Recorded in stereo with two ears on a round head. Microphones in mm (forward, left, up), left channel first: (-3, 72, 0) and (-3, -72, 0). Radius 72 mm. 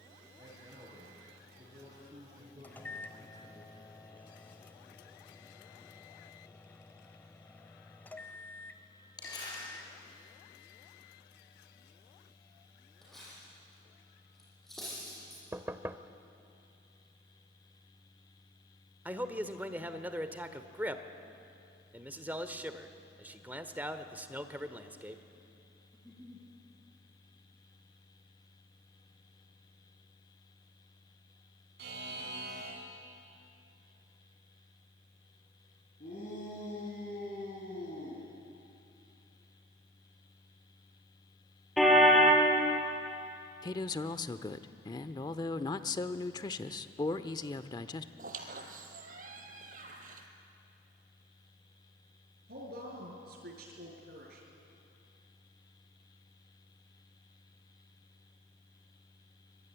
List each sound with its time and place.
0.4 s a man speaking: 20° right (ahead or behind), 6 m
2.6 s a microwave: 10° left (ahead or behind), 1.3 m
9.2 s crumpling: 25° left (ahead or behind), 7.5 m
13.0 s cutlery clinking: centre (ahead or behind), 9.5 m
15.5 s knocking: 15° right (ahead or behind), 0.8 m
19.1 s a man speaking: 10° right (ahead or behind), 1.2 m
25.9 s a giggle: 5° left (ahead or behind), 4 m
31.8 s a buzzer: 75° right (ahead or behind), 4.5 m
36.0 s a shout: 45° left (ahead or behind), 5 m
41.8 s a car horn: centre (ahead or behind), 4 m
43.6 s a man speaking: 25° left (ahead or behind), 0.8 m
48.2 s a squeak: 55° right (ahead or behind), 2 m
52.5 s a woman speaking: 65° right (ahead or behind), 5.5 m